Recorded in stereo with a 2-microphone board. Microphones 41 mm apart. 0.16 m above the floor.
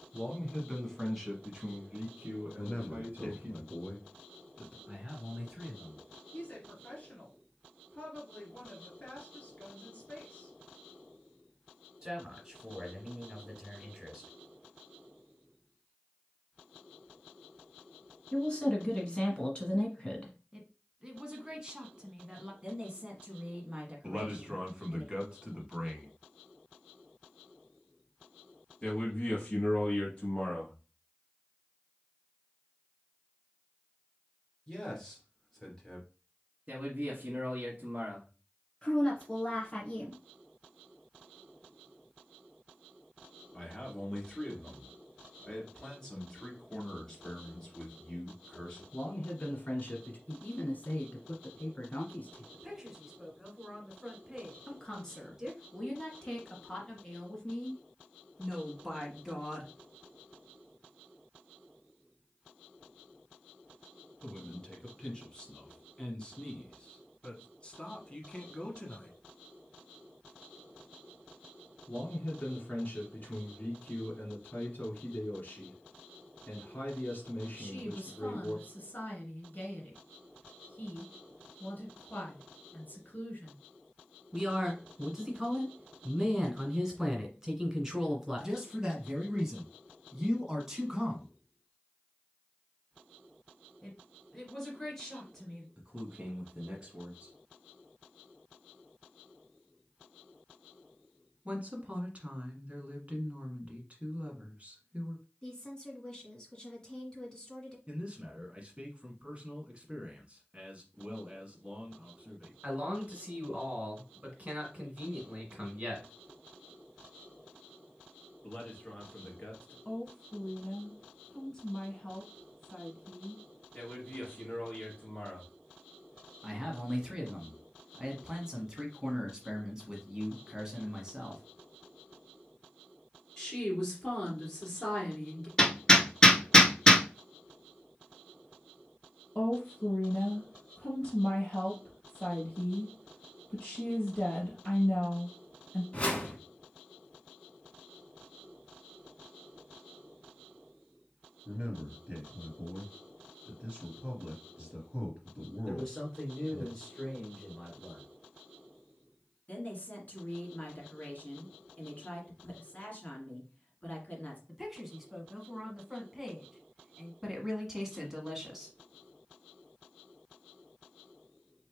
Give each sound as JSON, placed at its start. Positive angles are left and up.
{"t": 0.1, "sound": "a man speaking", "side_deg": 30, "distance_m": 1.3}
{"t": 2.6, "sound": "a man speaking", "side_deg": 35, "distance_m": 1.2}
{"t": 4.9, "sound": "a man speaking", "side_deg": -15, "distance_m": 2.0}
{"t": 6.3, "sound": "a woman speaking", "side_deg": 35, "distance_m": 2.0}
{"t": 12.0, "sound": "a man speaking", "side_deg": -15, "distance_m": 1.5}
{"t": 18.3, "sound": "a woman speaking", "side_deg": 25, "distance_m": 1.6}
{"t": 20.5, "sound": "a woman speaking", "side_deg": -20, "distance_m": 1.0}
{"t": 22.6, "sound": "a woman speaking", "side_deg": -25, "distance_m": 1.1}
{"t": 24.0, "sound": "a man speaking", "side_deg": -20, "distance_m": 1.3}
{"t": 28.8, "sound": "a man speaking", "side_deg": 30, "distance_m": 2.0}
{"t": 34.7, "sound": "a man speaking", "side_deg": 15, "distance_m": 2.5}
{"t": 36.7, "sound": "a man speaking", "side_deg": -40, "distance_m": 1.4}
{"t": 38.8, "sound": "a woman speaking", "side_deg": 20, "distance_m": 1.4}
{"t": 43.5, "sound": "a man speaking", "side_deg": 15, "distance_m": 2.5}
{"t": 48.9, "sound": "a man speaking", "side_deg": 45, "distance_m": 1.3}
{"t": 50.3, "sound": "a man speaking", "side_deg": 45, "distance_m": 1.4}
{"t": 52.5, "sound": "a woman speaking", "side_deg": -10, "distance_m": 1.6}
{"t": 54.7, "sound": "a woman speaking", "side_deg": 15, "distance_m": 2.0}
{"t": 58.4, "sound": "a woman speaking", "side_deg": -5, "distance_m": 1.2}
{"t": 64.2, "sound": "a man speaking", "side_deg": 25, "distance_m": 1.2}
{"t": 67.2, "sound": "a man speaking", "side_deg": 30, "distance_m": 1.2}
{"t": 71.9, "sound": "a man speaking", "side_deg": 45, "distance_m": 1.6}
{"t": 77.6, "sound": "a woman speaking", "side_deg": 45, "distance_m": 2.0}
{"t": 84.3, "sound": "a man speaking", "side_deg": -10, "distance_m": 1.9}
{"t": 88.4, "sound": "a man speaking", "side_deg": -15, "distance_m": 1.2}
{"t": 93.8, "sound": "a woman speaking", "side_deg": 15, "distance_m": 2.5}
{"t": 95.8, "sound": "a man speaking", "side_deg": -25, "distance_m": 1.1}
{"t": 101.5, "sound": "a woman speaking", "side_deg": -35, "distance_m": 1.2}
{"t": 105.4, "sound": "a woman speaking", "side_deg": 20, "distance_m": 1.4}
{"t": 107.9, "sound": "a man speaking", "side_deg": -30, "distance_m": 1.2}
{"t": 112.6, "sound": "a man speaking", "side_deg": -35, "distance_m": 1.9}
{"t": 118.4, "sound": "a man speaking", "side_deg": 35, "distance_m": 1.7}
{"t": 119.8, "sound": "a woman speaking", "side_deg": 15, "distance_m": 1.6}
{"t": 123.7, "sound": "a man speaking", "side_deg": 30, "distance_m": 2.5}
{"t": 126.4, "sound": "a man speaking", "side_deg": -15, "distance_m": 1.3}
{"t": 133.4, "sound": "a woman speaking", "side_deg": 15, "distance_m": 2.0}
{"t": 135.6, "sound": "hammering", "side_deg": 20, "distance_m": 0.7}
{"t": 139.3, "sound": "a woman speaking", "side_deg": 30, "distance_m": 2.0}
{"t": 145.9, "sound": "a whoosh", "side_deg": 30, "distance_m": 1.3}
{"t": 151.4, "sound": "a man speaking", "side_deg": -25, "distance_m": 2.0}
{"t": 155.7, "sound": "a man speaking", "side_deg": 15, "distance_m": 2.5}
{"t": 159.5, "sound": "a woman speaking", "side_deg": 40, "distance_m": 1.9}
{"t": 164.5, "sound": "a woman speaking", "side_deg": -5, "distance_m": 1.1}
{"t": 167.2, "sound": "a woman speaking", "side_deg": -10, "distance_m": 1.3}